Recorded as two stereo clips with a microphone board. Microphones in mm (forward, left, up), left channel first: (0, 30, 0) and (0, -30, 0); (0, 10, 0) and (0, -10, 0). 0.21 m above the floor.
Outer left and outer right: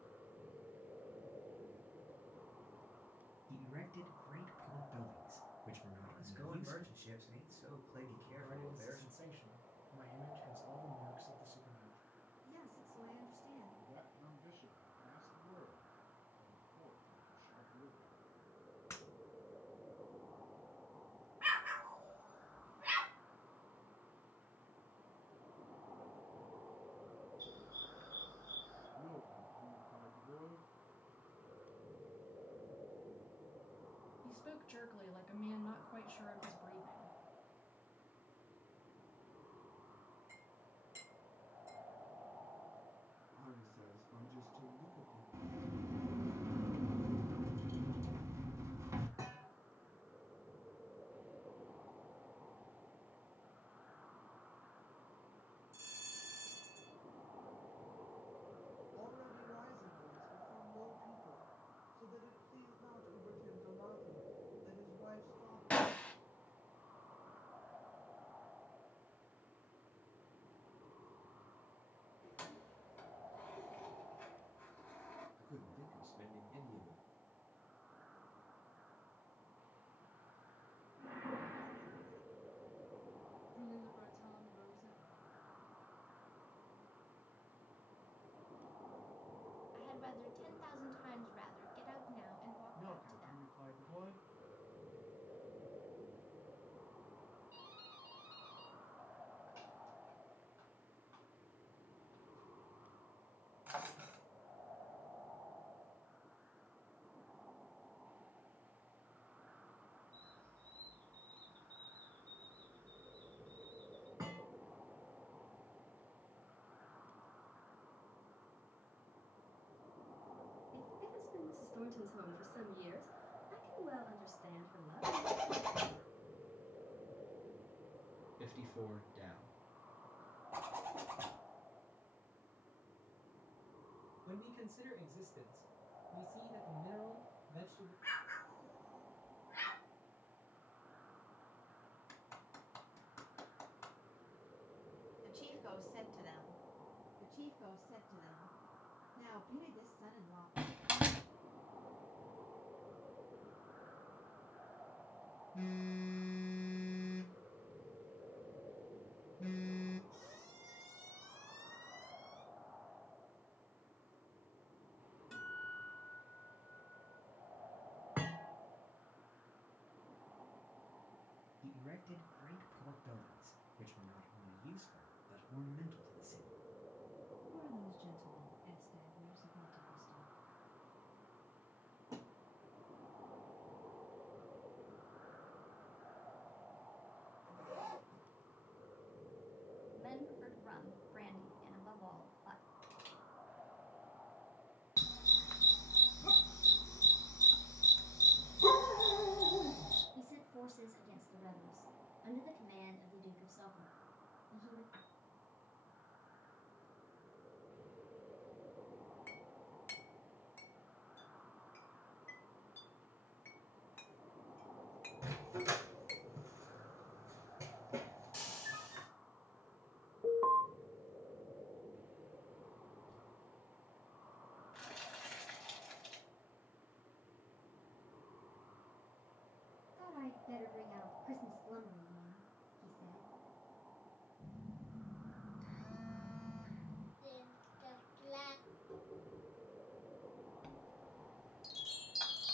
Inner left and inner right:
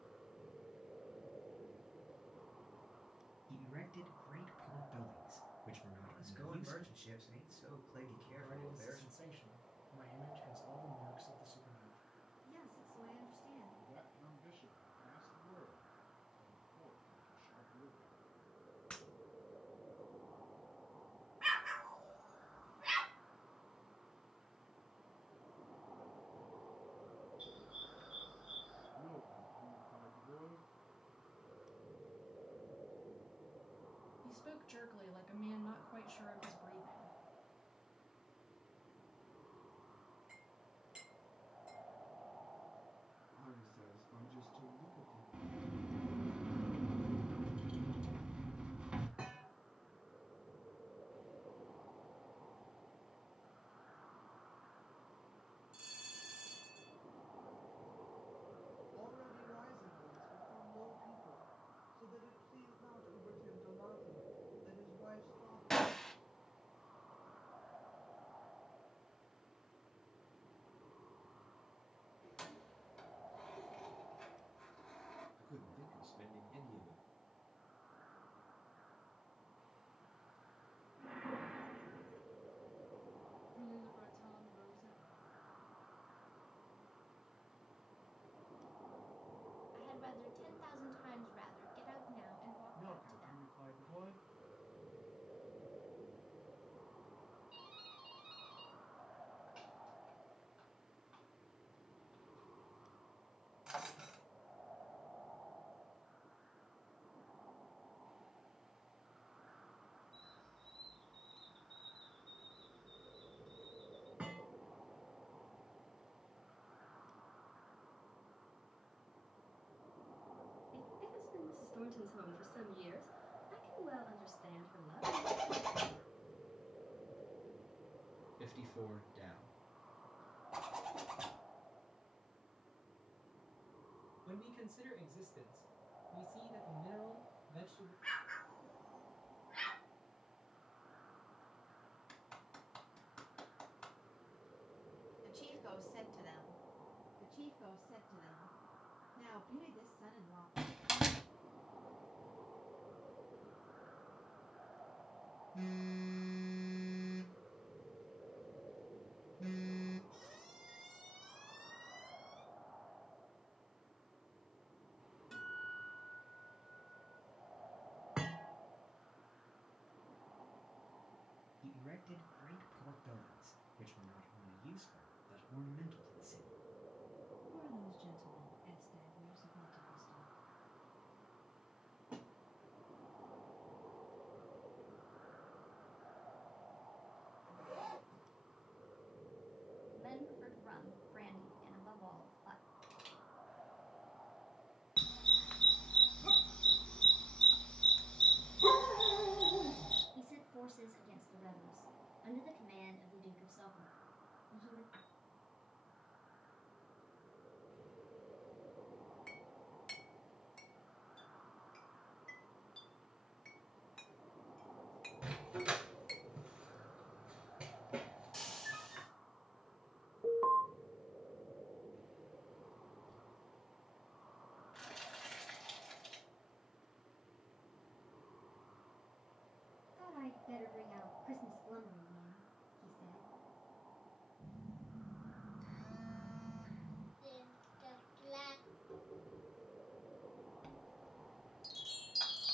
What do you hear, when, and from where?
3.5 s a man speaking: 45° right (ahead or behind), 2.5 m
6.0 s a man speaking: 40° right (ahead or behind), 2.5 m
8.1 s a man speaking: 35° right (ahead or behind), 2.5 m
12.4 s a woman speaking: 50° right (ahead or behind), 3 m
13.8 s a man speaking: 70° right (ahead or behind), 4 m
18.9 s breaking glass: 55° left (ahead or behind), 1.7 m
21.4 s an explosion: 30° right (ahead or behind), 0.9 m
27.4 s a dog barking: 70° right (ahead or behind), 3.5 m
29.0 s a man speaking: 60° right (ahead or behind), 2.5 m
34.2 s a woman speaking: 20° left (ahead or behind), 1.0 m
36.4 s chopping: 70° right (ahead or behind), 4 m
40.3 s a clink: 50° right (ahead or behind), 4 m
43.4 s a woman speaking: 65° right (ahead or behind), 3 m
45.3 s a sliding door: 60° right (ahead or behind), 0.5 m
49.2 s a thud: 70° right (ahead or behind), 1.6 m
55.7 s a bell: 55° right (ahead or behind), 2 m
59.0 s a woman speaking: 50° right (ahead or behind), 3 m
65.7 s a gunshot: 25° left (ahead or behind), 0.5 m
72.2 s keys jangling: 25° left (ahead or behind), 1.4 m
75.4 s a man speaking: 35° right (ahead or behind), 2.5 m
81.0 s a whoosh: 60° right (ahead or behind), 3.5 m
83.5 s a woman speaking: 50° left (ahead or behind), 1.5 m
89.7 s a woman speaking: 10° left (ahead or behind), 1.1 m
92.8 s a man speaking: 10° right (ahead or behind), 1.2 m
97.5 s a doorbell: 50° right (ahead or behind), 3 m
103.7 s a drawer: 30° right (ahead or behind), 0.9 m
110.1 s a squeak: 25° left (ahead or behind), 0.8 m
114.2 s a thud: 85° right, 2.5 m
120.7 s a woman speaking: 50° right (ahead or behind), 2 m
125.0 s a zipper: 15° right (ahead or behind), 1.5 m
128.4 s a man speaking: 20° right (ahead or behind), 1.6 m
130.5 s a zipper: 40° right (ahead or behind), 0.9 m
134.2 s a man speaking: 45° right (ahead or behind), 3.5 m
138.0 s an explosion: 45° left (ahead or behind), 0.8 m
142.1 s a clap: 50° left (ahead or behind), 1.7 m
145.2 s a woman speaking: 15° right (ahead or behind), 1.7 m
147.2 s a woman speaking: 65° right (ahead or behind), 2.5 m
150.6 s a door slam: 20° right (ahead or behind), 0.7 m
155.5 s a phone buzzing: 25° left (ahead or behind), 0.6 m
160.1 s a squeak: 65° right (ahead or behind), 4 m
165.3 s a guitar: 5° left (ahead or behind), 1.6 m
168.2 s a thud: 30° right (ahead or behind), 0.7 m
171.6 s a man speaking: 40° right (ahead or behind), 2.5 m
177.5 s a woman speaking: 45° right (ahead or behind), 2.5 m
182.1 s a thud: 75° right (ahead or behind), 3 m
187.4 s a zipper: 35° right (ahead or behind), 1.9 m
190.0 s a woman speaking: centre (ahead or behind), 1.0 m
192.8 s crushing: 35° right (ahead or behind), 1.7 m
195.0 s a dog barking: 60° left (ahead or behind), 0.6 m
200.2 s a woman speaking: 70° right (ahead or behind), 3.5 m
204.9 s a piano: 50° right (ahead or behind), 3 m
209.3 s a clink: 35° left (ahead or behind), 1.0 m
215.2 s a dog barking: 60° right (ahead or behind), 0.8 m
218.3 s frying: 25° left (ahead or behind), 1.4 m
220.2 s an alarm: 30° right (ahead or behind), 1.0 m
223.1 s crumpling: 5° left (ahead or behind), 1.7 m
230.0 s a woman speaking: 65° right (ahead or behind), 2.5 m
234.4 s a phone buzzing: 15° left (ahead or behind), 0.8 m
237.2 s singing: 35° left (ahead or behind), 1.7 m
238.7 s knocking: 15° right (ahead or behind), 1.6 m
240.6 s a chime: 5° right (ahead or behind), 1.0 m